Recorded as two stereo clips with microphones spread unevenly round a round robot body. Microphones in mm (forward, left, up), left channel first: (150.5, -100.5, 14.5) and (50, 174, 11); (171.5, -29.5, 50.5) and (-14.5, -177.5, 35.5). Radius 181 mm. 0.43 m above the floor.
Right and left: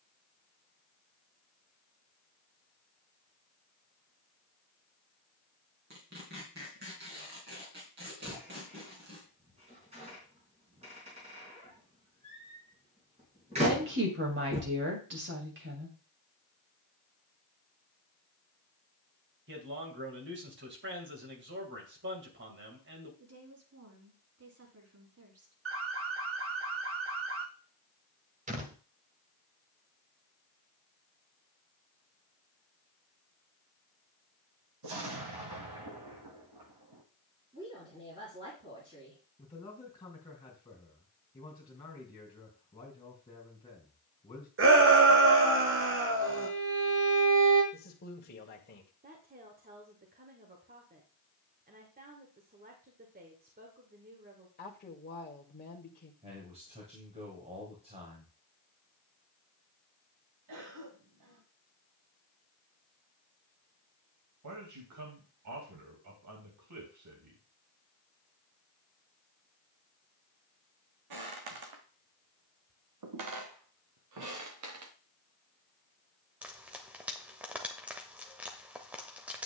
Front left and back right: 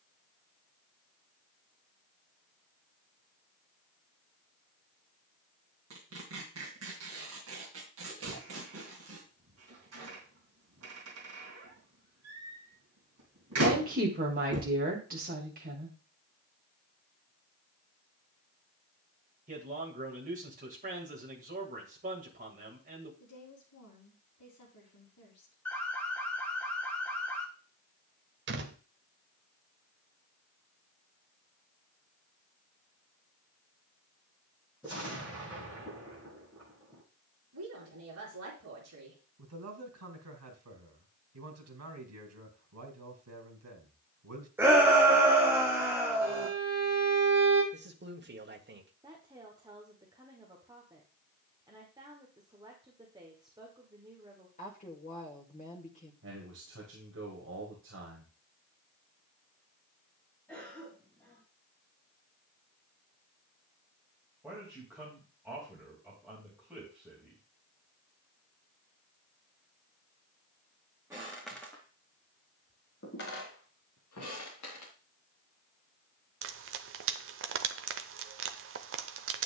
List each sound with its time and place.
5.9 s tearing paper: 175° left, 3.5 m
8.2 s a door slam: 175° right, 3.5 m
13.6 s a woman speaking: 165° left, 3 m
19.5 s a man speaking: 165° left, 2.5 m
23.2 s a woman speaking: 75° left, 4.5 m
25.6 s an alarm: 125° left, 1.7 m
28.5 s a door slam: 175° left, 0.9 m
34.8 s an explosion: 135° left, 7 m
37.5 s a woman speaking: 170° right, 5 m
39.4 s a man speaking: 150° right, 3 m
44.6 s a shout: 145° left, 1.3 m
46.2 s a violin: 100° left, 5 m
47.7 s a man speaking: 125° right, 1.7 m
49.0 s a woman speaking: 155° left, 1.5 m
54.6 s a woman speaking: 20° right, 2.0 m
56.2 s a man speaking: straight behind, 1.9 m
60.5 s a cough: 125° left, 3.5 m
64.4 s a man speaking: 135° left, 3 m
71.1 s footsteps: 135° left, 2 m; by 74.9 s 80° left, 3 m
76.4 s frying: 165° right, 0.7 m